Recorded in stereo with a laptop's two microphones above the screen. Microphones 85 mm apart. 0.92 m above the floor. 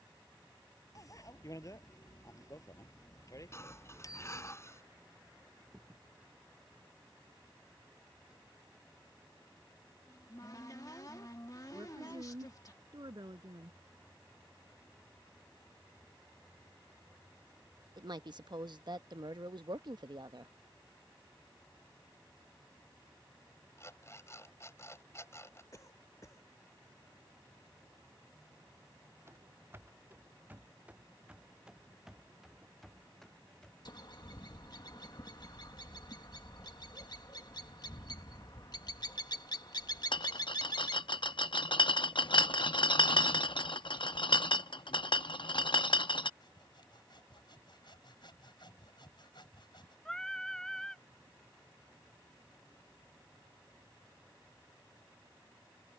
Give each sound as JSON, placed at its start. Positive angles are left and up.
{"t": 0.9, "sound": "a bicycle bell", "side_deg": 40}
{"t": 3.5, "sound": "dishes clattering", "side_deg": 30}
{"t": 5.6, "sound": "a crack", "side_deg": -15}
{"t": 10.1, "sound": "a cupboard door", "side_deg": 45}
{"t": 11.7, "sound": "a woman speaking", "side_deg": -55}
{"t": 18.0, "sound": "a woman speaking", "side_deg": -55}
{"t": 23.8, "sound": "an alarm clock", "side_deg": 35}
{"t": 25.7, "sound": "a cough", "side_deg": 40}
{"t": 29.3, "sound": "running footsteps", "side_deg": -30}
{"t": 33.9, "sound": "a bird", "side_deg": 55}
{"t": 40.1, "sound": "a rattle", "side_deg": 70}
{"t": 46.4, "sound": "sawing", "side_deg": 60}
{"t": 50.0, "sound": "singing", "side_deg": 5}